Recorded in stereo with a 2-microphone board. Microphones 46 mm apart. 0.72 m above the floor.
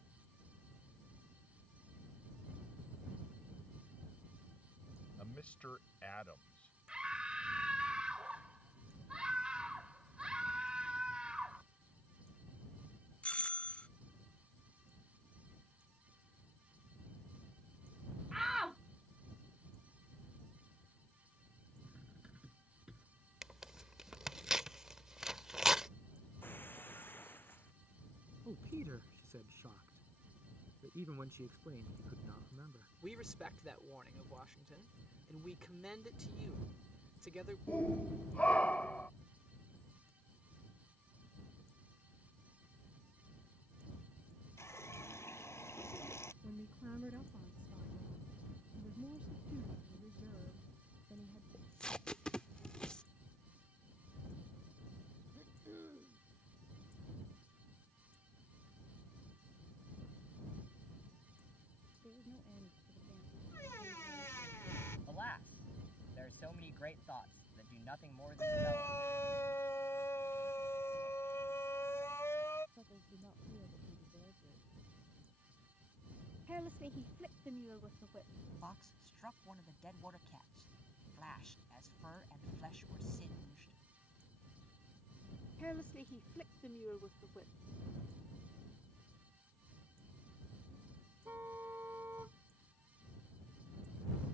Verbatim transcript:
A Mister Adams. Oh, Peter, she said, shocked. But even when she explained, he could not remember. We respect that warning of Washington, and we commend it to you. Together... When we clambered up on Spiral, he was more subdued and reserved than he had been. There is no end to the fancy. Alas, there are so many great thoughts that do nothing more than develop. Troubles do not feel that he deserves it. Carelessly, he flicked the mule with the whip. Fox struck one of the Deadwater cats, flashed as fur and flesh were singed. Carelessly, he flicked the mule with the whip.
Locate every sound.
5.2 s a man speaking: 30° left (ahead or behind)
6.9 s a scream: 20° right (ahead or behind)
13.2 s a doorbell: 30° left (ahead or behind)
18.3 s a shout: 10° right (ahead or behind)
21.8 s cutlery clinking: 15° right (ahead or behind)
23.4 s tearing paper: 10° right (ahead or behind)
26.4 s breaking glass: 50° left (ahead or behind)
28.4 s a man speaking: 85° right
33.0 s a man speaking: 15° right (ahead or behind)
37.7 s a shout: 35° left (ahead or behind)
44.6 s a running tap: 80° left
46.4 s a woman speaking: 35° right (ahead or behind)
51.5 s tape being pulled: 20° left (ahead or behind)
55.3 s throat clearing: 60° right (ahead or behind)
62.0 s a woman speaking: centre (ahead or behind)
63.5 s a squeak: 80° left
65.1 s a man speaking: 40° left (ahead or behind)
68.4 s a shout: 75° left (ahead or behind)
72.8 s a woman speaking: 35° right (ahead or behind)
76.5 s a woman speaking: 40° right (ahead or behind)
78.6 s a woman speaking: 10° left (ahead or behind)
85.6 s a woman speaking: 30° left (ahead or behind)
91.2 s a car horn: 55° right (ahead or behind)